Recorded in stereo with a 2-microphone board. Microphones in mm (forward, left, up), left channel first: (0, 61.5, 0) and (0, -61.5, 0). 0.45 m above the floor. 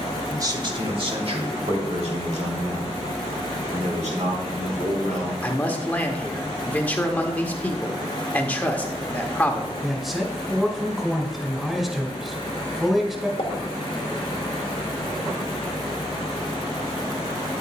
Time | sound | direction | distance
0.3 | a man speaking | 25° right (ahead or behind) | 1.1 m
5.4 | a man speaking | 10° left (ahead or behind) | 0.9 m
9.8 | a man speaking | centre (ahead or behind) | 1.4 m
13.4 | a pop | 45° left (ahead or behind) | 1.1 m